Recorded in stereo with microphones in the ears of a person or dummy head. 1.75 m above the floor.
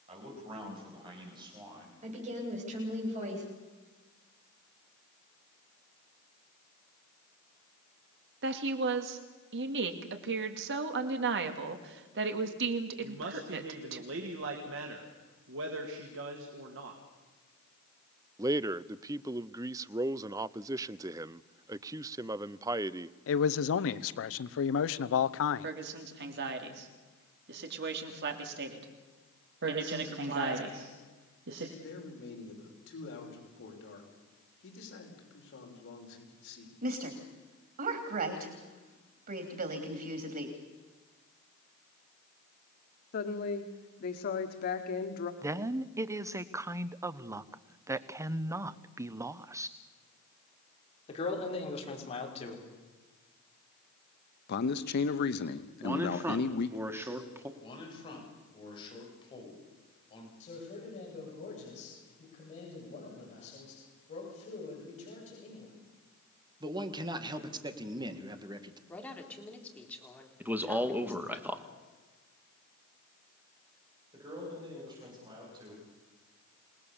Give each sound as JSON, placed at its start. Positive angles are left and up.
{"t": 0.1, "sound": "a man speaking", "side_deg": -40, "distance_m": 9.0}
{"t": 2.0, "sound": "a woman speaking", "side_deg": -45, "distance_m": 8.5}
{"t": 8.4, "sound": "a woman speaking", "side_deg": -70, "distance_m": 2.0}
{"t": 13.0, "sound": "a woman speaking", "side_deg": -70, "distance_m": 2.5}
{"t": 18.4, "sound": "a man speaking", "side_deg": -20, "distance_m": 0.5}
{"t": 23.3, "sound": "a man speaking", "side_deg": 80, "distance_m": 0.9}
{"t": 25.6, "sound": "a man speaking", "side_deg": -65, "distance_m": 3.0}
{"t": 29.6, "sound": "a man speaking", "side_deg": -70, "distance_m": 2.5}
{"t": 31.8, "sound": "a man speaking", "side_deg": 70, "distance_m": 5.5}
{"t": 36.8, "sound": "a woman speaking", "side_deg": -45, "distance_m": 3.0}
{"t": 43.1, "sound": "a woman speaking", "side_deg": 50, "distance_m": 1.4}
{"t": 45.4, "sound": "a woman speaking", "side_deg": -15, "distance_m": 0.6}
{"t": 51.1, "sound": "a man speaking", "side_deg": 35, "distance_m": 5.0}
{"t": 54.5, "sound": "a man speaking", "side_deg": 55, "distance_m": 1.1}
{"t": 55.8, "sound": "a man speaking", "side_deg": -10, "distance_m": 1.3}
{"t": 57.6, "sound": "a man speaking", "side_deg": 30, "distance_m": 7.5}
{"t": 60.4, "sound": "a man speaking", "side_deg": 40, "distance_m": 8.0}
{"t": 66.6, "sound": "a man speaking", "side_deg": -25, "distance_m": 2.0}
{"t": 68.9, "sound": "a man speaking", "side_deg": 5, "distance_m": 4.0}
{"t": 70.4, "sound": "a man speaking", "side_deg": -10, "distance_m": 1.8}
{"t": 74.1, "sound": "a man speaking", "side_deg": -25, "distance_m": 9.0}